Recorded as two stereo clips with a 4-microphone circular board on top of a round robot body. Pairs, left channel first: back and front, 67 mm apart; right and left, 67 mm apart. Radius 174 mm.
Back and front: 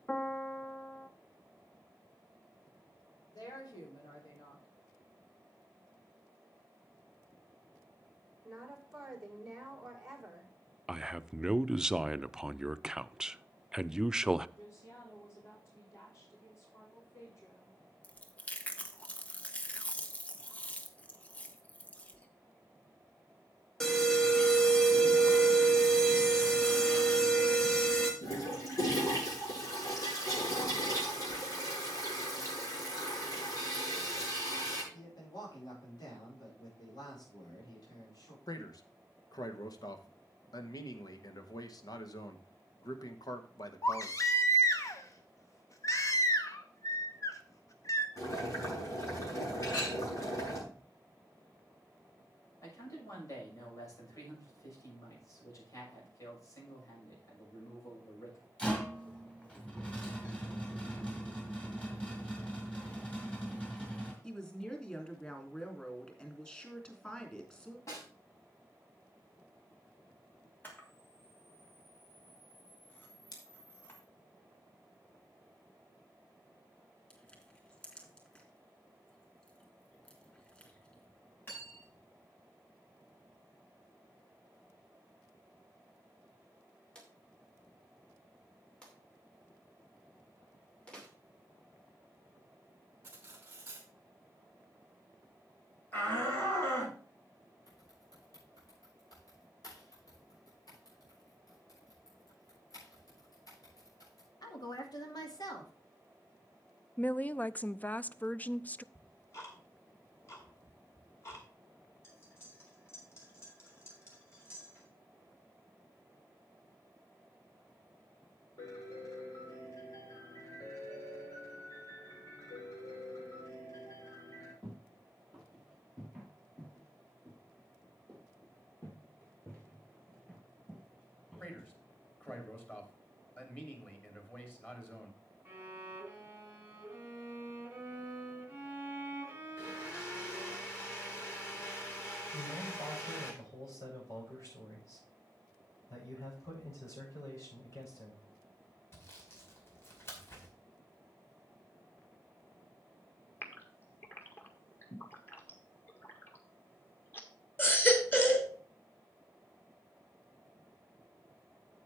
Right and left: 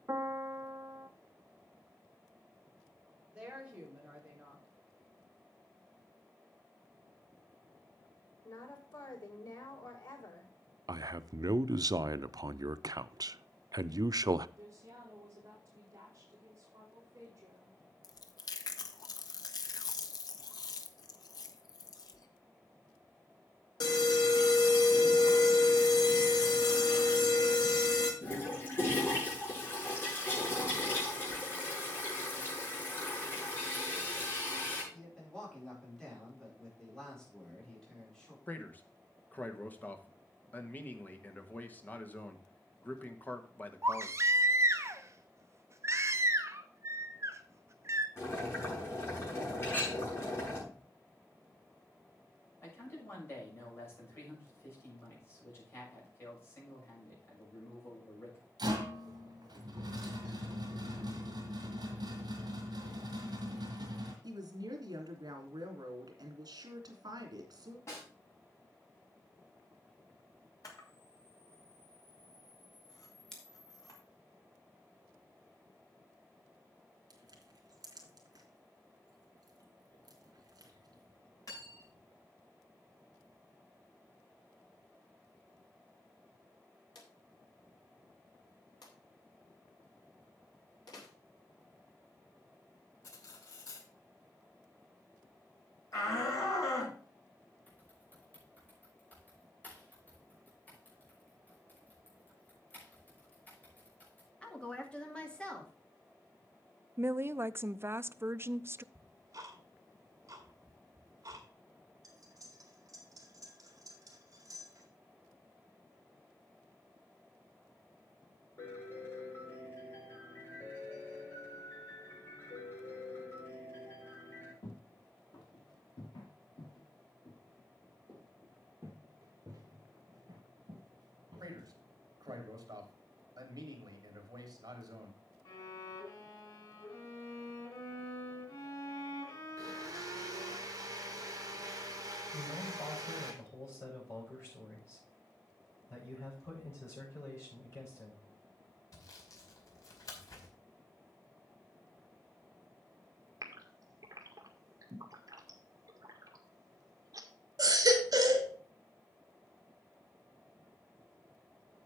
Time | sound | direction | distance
0.1 | a piano | 130° left | 1.0 m
3.3 | a woman speaking | 165° left | 3.5 m
8.4 | a woman speaking | 85° right | 4 m
10.9 | a man speaking | 80° left | 0.5 m
14.6 | a woman speaking | 140° left | 3.5 m
18.0 | chewing | 110° right | 1.0 m
23.8 | an alarm | 100° right | 2.5 m
28.2 | a toilet flushing | 150° right | 7 m
34.9 | a man speaking | 170° right | 5.5 m
38.5 | a man speaking | 155° right | 1.2 m
43.8 | a baby crying | 140° left | 0.8 m
48.2 | boiling | 140° right | 7 m
49.6 | a clink | 155° right | 6.5 m
52.6 | a man speaking | 140° right | 6.5 m
58.6 | a rattle | 105° left | 2 m
64.2 | a woman speaking | 105° left | 3 m
67.9 | a snare drum | 135° right | 7 m
70.6 | a camera shutter | 120° right | 3 m
73.3 | scissors | 170° right | 3 m
77.1 | crushing | 110° left | 3.5 m
81.5 | cutlery clinking | 120° right | 5.5 m
87.0 | a drawer | 105° right | 2.5 m
93.0 | cutlery clinking | 60° right | 3 m
95.9 | a shout | 125° right | 5.5 m
97.7 | typing on a keyboard | 155° right | 5.5 m
104.4 | a woman speaking | 165° right | 2.5 m
107.0 | a woman speaking | 125° left | 0.6 m
108.9 | ticking | 135° left | 2.5 m
112.0 | cutlery clinking | 125° left | 3 m
118.6 | a piano | 145° right | 6.5 m
124.6 | footsteps | 85° right | 2.5 m
131.4 | a man speaking | 120° left | 3 m
135.4 | a violin | 60° right | 2.5 m
139.6 | a blender | 125° left | 2.5 m
142.3 | a man speaking | 140° right | 7.5 m
148.9 | sawing | 125° right | 2.5 m
153.4 | a gasp | 125° left | 2.0 m
157.6 | a baby crying | 120° left | 2.5 m